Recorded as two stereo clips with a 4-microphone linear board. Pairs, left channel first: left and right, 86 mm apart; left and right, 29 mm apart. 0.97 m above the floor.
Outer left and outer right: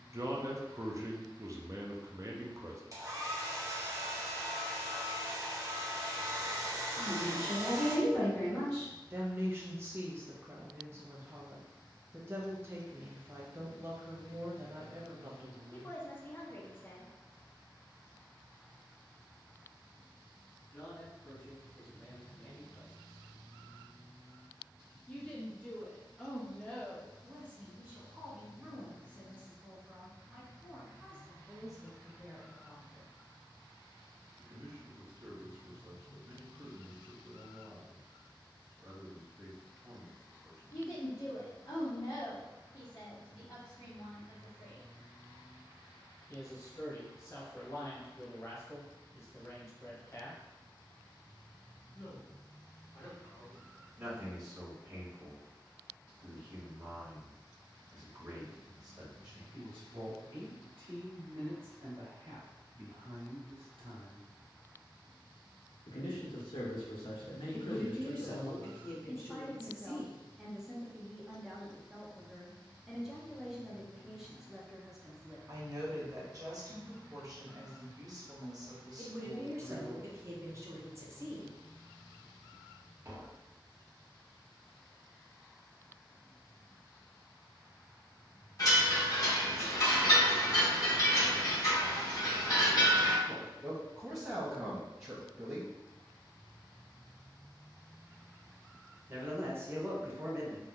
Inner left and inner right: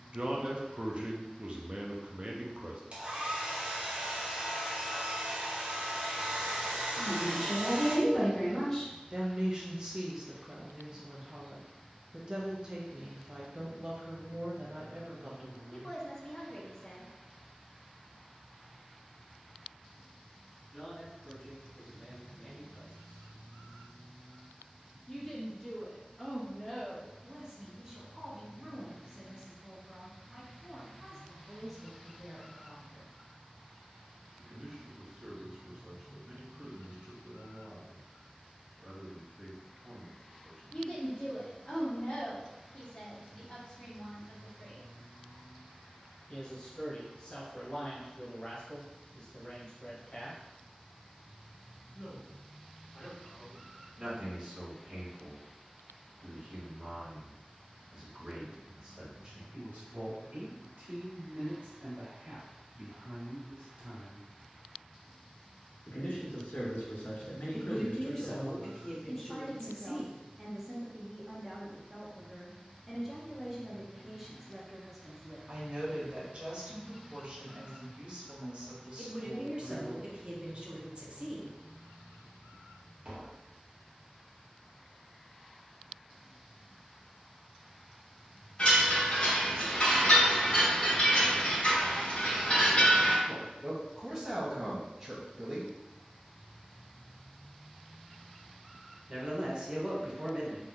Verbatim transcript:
John F. Pershing was a man of commanding presence. Okay, thank you very much. Damnation seize, the proud insolent harlot. The devil take me if I don't love her more than I ever loved a woman. You boys must be hungry, he said. John F. Pershing was a man of commanding presence. You didn't do it. Oh, no. Bless me, we shall all be ruined, said Missus Bullfrog. My poor husband. Elizabeth could bear it no longer. The condition of the servants were such that many prisoners took their own lives, rather than face the torment of such. You didn't do it. Oh, no, he said, the upstream one of the three. He is a sturdy, self-reliant little rascal, is the range-bred cat. No, I have problems. Nothing is so painful to the human mind as a great and sudden change. He was full eighteen minutes and a half behind his time. The conditions of service were such that many prisoners took their own lives. If he had been sure of himself and the sympathy he undoubtedly felt for her, an ejaculation of impatience left her husband's lips. I noted that just in proportion as the usefulness of the school grew. It would appear so if he had been sure he'd succeed. Of course I'll come, chirped Billy. Nevertheless, he awoke before midnight.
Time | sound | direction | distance
0.1 | a man speaking | 35° right (ahead or behind) | 0.5 m
2.9 | a hair dryer | 40° right (ahead or behind) | 0.7 m
7.0 | a woman speaking | 25° left (ahead or behind) | 1.8 m
9.1 | a woman speaking | 25° right (ahead or behind) | 0.8 m
15.7 | a woman speaking | 25° left (ahead or behind) | 0.7 m
20.7 | a man speaking | 25° left (ahead or behind) | 1.5 m
25.1 | a woman speaking | 10° left (ahead or behind) | 1.1 m
27.2 | a woman speaking | 25° right (ahead or behind) | 1.2 m
31.5 | a woman speaking | centre (ahead or behind) | 0.8 m
34.4 | a man speaking | 35° right (ahead or behind) | 1.1 m
40.7 | a woman speaking | 45° left (ahead or behind) | 1.1 m
46.3 | a man speaking | 35° left (ahead or behind) | 1.0 m
51.9 | a man speaking | 50° left (ahead or behind) | 1.2 m
54.0 | a man speaking | 40° right (ahead or behind) | 0.9 m
59.5 | a man speaking | 85° right | 1.5 m
65.9 | a man speaking | 80° left | 1.6 m
67.5 | a woman speaking | 25° left (ahead or behind) | 1.7 m
69.1 | a woman speaking | 5° right (ahead or behind) | 0.6 m
75.5 | a woman speaking | 45° right (ahead or behind) | 1.1 m
79.0 | a woman speaking | 35° right (ahead or behind) | 0.7 m
83.0 | tapping | 30° right (ahead or behind) | 0.9 m
88.6 | a chime | 45° left (ahead or behind) | 1.5 m
93.3 | a man speaking | 20° right (ahead or behind) | 1.0 m
99.1 | a man speaking | 30° right (ahead or behind) | 0.8 m